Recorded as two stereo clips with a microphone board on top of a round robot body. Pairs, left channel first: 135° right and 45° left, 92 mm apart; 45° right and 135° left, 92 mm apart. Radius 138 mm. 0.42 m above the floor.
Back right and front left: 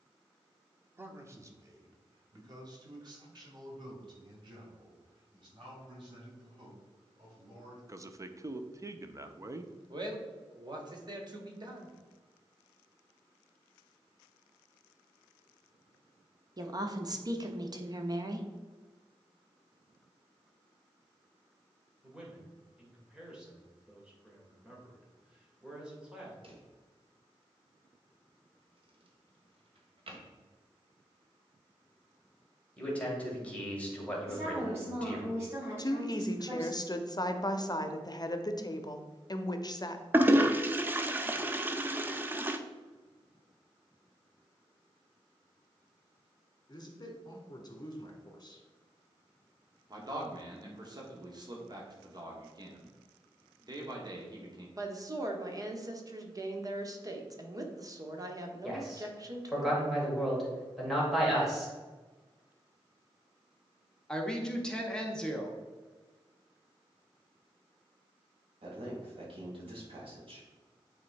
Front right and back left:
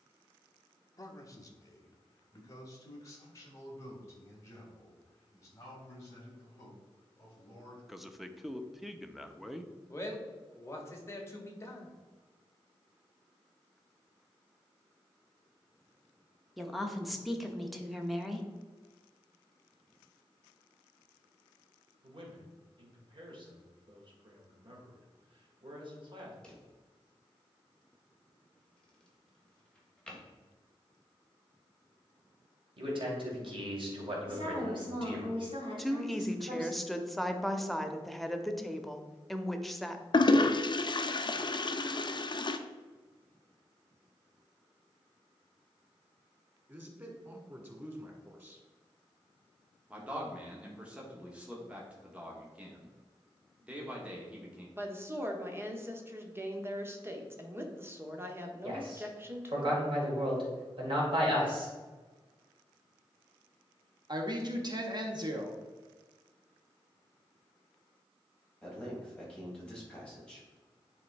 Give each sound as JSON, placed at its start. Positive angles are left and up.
{"t": 1.0, "sound": "a man speaking", "azimuth_deg": -10, "distance_m": 1.3}
{"t": 7.9, "sound": "a man speaking", "azimuth_deg": 50, "distance_m": 0.8}
{"t": 9.9, "sound": "a man speaking", "azimuth_deg": 10, "distance_m": 1.7}
{"t": 16.6, "sound": "a woman speaking", "azimuth_deg": 45, "distance_m": 1.2}
{"t": 22.0, "sound": "a man speaking", "azimuth_deg": 125, "distance_m": 2.5}
{"t": 26.4, "sound": "a drawer", "azimuth_deg": 35, "distance_m": 1.8}
{"t": 32.8, "sound": "a man speaking", "azimuth_deg": 150, "distance_m": 2.5}
{"t": 34.3, "sound": "a woman speaking", "azimuth_deg": 115, "distance_m": 3.0}
{"t": 35.8, "sound": "a woman speaking", "azimuth_deg": -135, "distance_m": 0.9}
{"t": 40.1, "sound": "a toilet flushing", "azimuth_deg": -20, "distance_m": 0.7}
{"t": 46.7, "sound": "a man speaking", "azimuth_deg": -165, "distance_m": 2.0}
{"t": 49.9, "sound": "a man speaking", "azimuth_deg": 60, "distance_m": 1.8}
{"t": 54.8, "sound": "a woman speaking", "azimuth_deg": 80, "distance_m": 1.4}
{"t": 58.6, "sound": "a man speaking", "azimuth_deg": 135, "distance_m": 3.0}
{"t": 64.1, "sound": "a woman speaking", "azimuth_deg": 145, "distance_m": 1.5}
{"t": 68.6, "sound": "a man speaking", "azimuth_deg": 30, "distance_m": 3.5}